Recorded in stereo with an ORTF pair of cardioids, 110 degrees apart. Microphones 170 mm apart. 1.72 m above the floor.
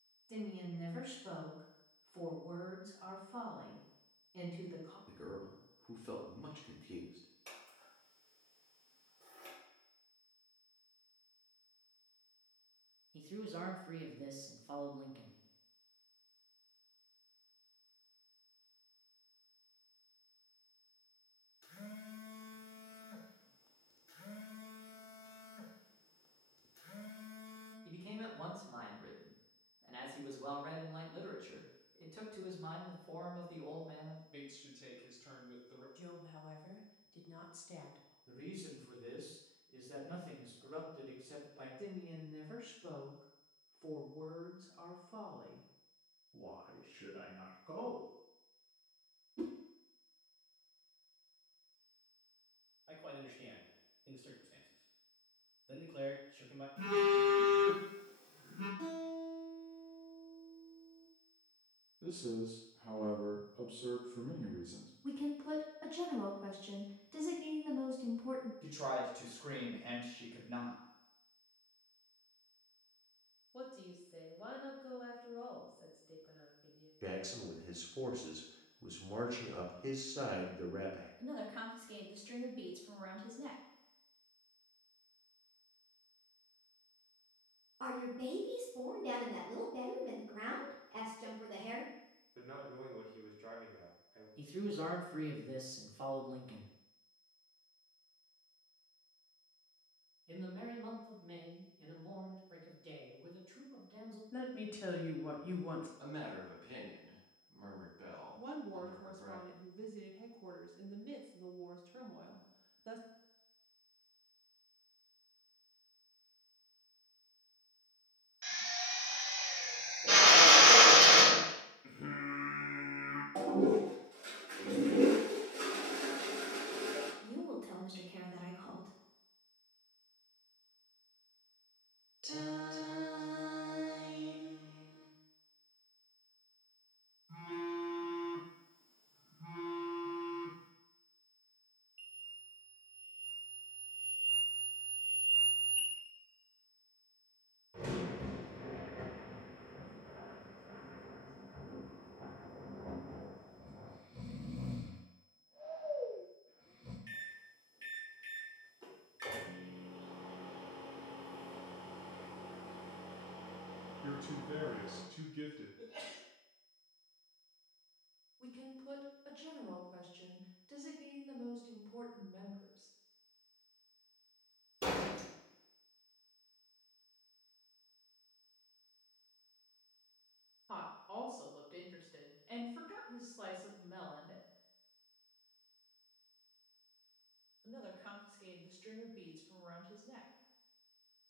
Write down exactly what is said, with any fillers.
Simeon never spoke, for words are folly. Into the, the girl, who felt much confused. He threw his arm free of this and followed Lincoln. He became at once mind-ridden, and as he was well-read in light literature, it took to his mind the form of the old man. Bates should take his turn with the... Job, however, did not stand. The reason for this is that nothing is corrupted except by... Simeon never spoke, for words are folly. Why should I not go? I quite understand, in the circumstances. Then declared, shook him by... This is, however, absurd for many reasons. We can put a general question, designating the most important... He tried to scream, and she could not. What do you say? Why not go after all? Said Stepan Arkadyevich. Jackson, with his forces, was marching up his side of the rapid. Another confiscated the string of beads from around his neck. Are your babies born down in that little bedroom in the ground? Asked Jumper the Hare. But not knowing what he was driving at. He threw his arm free of this and followed Lincoln. In the merry month of May, in a morn at break of day, with a troop of damsels... Let me tell you what you want. A matter of opinion, murmured Bell. One war correspondent who visited headquarters in the midst of the war's turmoil. Thus... You will tell Mister Karen that I called. Time. You're too various, too gifted. We can put a general question, designating the most important members. Hot also looked interested, and forgot his slice of melon. Another confiscated the string of beads from around his neck.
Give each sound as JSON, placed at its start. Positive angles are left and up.
{"t": 0.3, "sound": "a woman speaking", "azimuth_deg": -35, "distance_m": 1.9}
{"t": 5.1, "sound": "a man speaking", "azimuth_deg": -10, "distance_m": 0.6}
{"t": 7.5, "sound": "scissors", "azimuth_deg": -45, "distance_m": 1.2}
{"t": 13.1, "sound": "a man speaking", "azimuth_deg": -50, "distance_m": 0.5}
{"t": 21.6, "sound": "a phone buzzing", "azimuth_deg": 20, "distance_m": 0.5}
{"t": 27.9, "sound": "a man speaking", "azimuth_deg": -35, "distance_m": 1.7}
{"t": 34.3, "sound": "a man speaking", "azimuth_deg": -30, "distance_m": 1.3}
{"t": 36.0, "sound": "a woman speaking", "azimuth_deg": 60, "distance_m": 0.8}
{"t": 38.3, "sound": "a man speaking", "azimuth_deg": -55, "distance_m": 1.7}
{"t": 41.8, "sound": "a woman speaking", "azimuth_deg": -40, "distance_m": 0.9}
{"t": 46.3, "sound": "a man speaking", "azimuth_deg": -55, "distance_m": 2.0}
{"t": 49.4, "sound": "a whoosh", "azimuth_deg": -50, "distance_m": 0.9}
{"t": 52.9, "sound": "a man speaking", "azimuth_deg": -55, "distance_m": 1.9}
{"t": 56.8, "sound": "a phone buzzing", "azimuth_deg": -45, "distance_m": 1.1}
{"t": 58.8, "sound": "a guitar", "azimuth_deg": -55, "distance_m": 1.0}
{"t": 62.0, "sound": "a man speaking", "azimuth_deg": -55, "distance_m": 0.9}
{"t": 65.0, "sound": "a woman speaking", "azimuth_deg": -15, "distance_m": 1.1}
{"t": 68.6, "sound": "a man speaking", "azimuth_deg": -50, "distance_m": 1.9}
{"t": 73.5, "sound": "a woman speaking", "azimuth_deg": 5, "distance_m": 0.8}
{"t": 77.0, "sound": "a man speaking", "azimuth_deg": -20, "distance_m": 0.8}
{"t": 81.2, "sound": "a woman speaking", "azimuth_deg": -30, "distance_m": 1.3}
{"t": 87.8, "sound": "a woman speaking", "azimuth_deg": -45, "distance_m": 1.1}
{"t": 92.3, "sound": "a man speaking", "azimuth_deg": -60, "distance_m": 1.4}
{"t": 94.4, "sound": "a man speaking", "azimuth_deg": -60, "distance_m": 0.9}
{"t": 100.3, "sound": "a man speaking", "azimuth_deg": -35, "distance_m": 1.7}
{"t": 104.3, "sound": "a woman speaking", "azimuth_deg": 10, "distance_m": 0.8}
{"t": 106.0, "sound": "a woman speaking", "azimuth_deg": -30, "distance_m": 1.4}
{"t": 108.4, "sound": "a woman speaking", "azimuth_deg": -65, "distance_m": 0.7}
{"t": 118.4, "sound": "a drill", "azimuth_deg": -45, "distance_m": 1.5}
{"t": 121.8, "sound": "singing", "azimuth_deg": 30, "distance_m": 0.5}
{"t": 123.3, "sound": "a toilet flushing", "azimuth_deg": -45, "distance_m": 0.6}
{"t": 127.2, "sound": "a woman speaking", "azimuth_deg": -60, "distance_m": 1.8}
{"t": 132.2, "sound": "singing", "azimuth_deg": -25, "distance_m": 0.7}
{"t": 137.3, "sound": "a phone buzzing", "azimuth_deg": -35, "distance_m": 1.4}
{"t": 142.0, "sound": "an explosion", "azimuth_deg": -60, "distance_m": 1.0}
{"t": 147.7, "sound": "a crack", "azimuth_deg": -50, "distance_m": 1.8}
{"t": 153.6, "sound": "snoring", "azimuth_deg": -25, "distance_m": 0.9}
{"t": 157.1, "sound": "a microwave", "azimuth_deg": -25, "distance_m": 0.8}
{"t": 164.0, "sound": "a man speaking", "azimuth_deg": -25, "distance_m": 1.4}
{"t": 165.8, "sound": "a sneeze", "azimuth_deg": -35, "distance_m": 1.6}
{"t": 168.4, "sound": "a woman speaking", "azimuth_deg": -40, "distance_m": 1.4}
{"t": 174.8, "sound": "a door slam", "azimuth_deg": -35, "distance_m": 1.9}
{"t": 180.7, "sound": "a woman speaking", "azimuth_deg": -15, "distance_m": 0.8}
{"t": 187.6, "sound": "a woman speaking", "azimuth_deg": -60, "distance_m": 1.9}